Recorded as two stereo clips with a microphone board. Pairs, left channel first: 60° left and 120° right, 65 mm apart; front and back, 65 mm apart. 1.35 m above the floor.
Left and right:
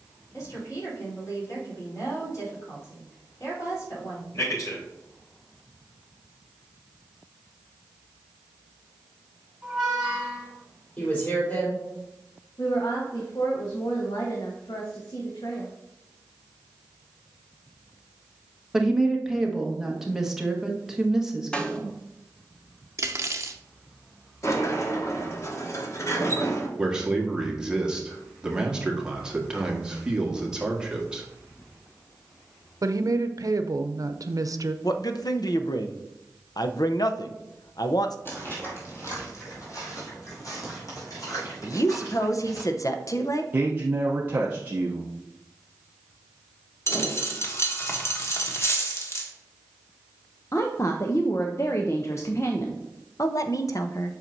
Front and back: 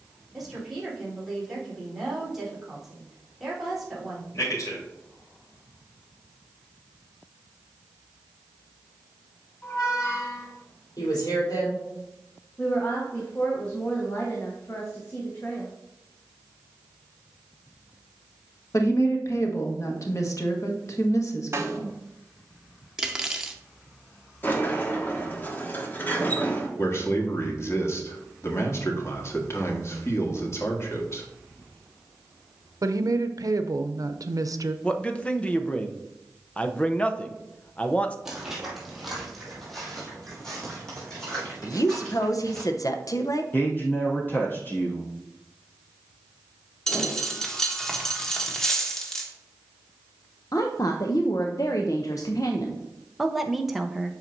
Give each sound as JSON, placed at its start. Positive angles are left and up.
{"t": 0.3, "sound": "a woman speaking", "azimuth_deg": 95, "distance_m": 3.5}
{"t": 4.3, "sound": "a man speaking", "azimuth_deg": 30, "distance_m": 3.5}
{"t": 9.6, "sound": "a squeak", "azimuth_deg": -45, "distance_m": 2.5}
{"t": 11.0, "sound": "a woman speaking", "azimuth_deg": -5, "distance_m": 3.5}
{"t": 12.6, "sound": "a woman speaking", "azimuth_deg": 55, "distance_m": 1.3}
{"t": 18.7, "sound": "a woman speaking", "azimuth_deg": -40, "distance_m": 1.3}
{"t": 21.5, "sound": "a snare drum", "azimuth_deg": 135, "distance_m": 0.9}
{"t": 23.0, "sound": "cutlery clinking", "azimuth_deg": -100, "distance_m": 0.8}
{"t": 24.4, "sound": "a sliding door", "azimuth_deg": 50, "distance_m": 1.1}
{"t": 26.8, "sound": "a man speaking", "azimuth_deg": -45, "distance_m": 1.5}
{"t": 32.8, "sound": "a woman speaking", "azimuth_deg": -150, "distance_m": 0.6}
{"t": 34.8, "sound": "a man speaking", "azimuth_deg": 70, "distance_m": 0.6}
{"t": 38.2, "sound": "footsteps", "azimuth_deg": 100, "distance_m": 2.5}
{"t": 41.6, "sound": "a woman speaking", "azimuth_deg": 25, "distance_m": 0.7}
{"t": 43.5, "sound": "a man speaking", "azimuth_deg": -60, "distance_m": 0.7}
{"t": 46.9, "sound": "a dropped coin", "azimuth_deg": 80, "distance_m": 1.2}
{"t": 50.5, "sound": "a woman speaking", "azimuth_deg": 20, "distance_m": 0.6}
{"t": 53.2, "sound": "a woman speaking", "azimuth_deg": 90, "distance_m": 0.6}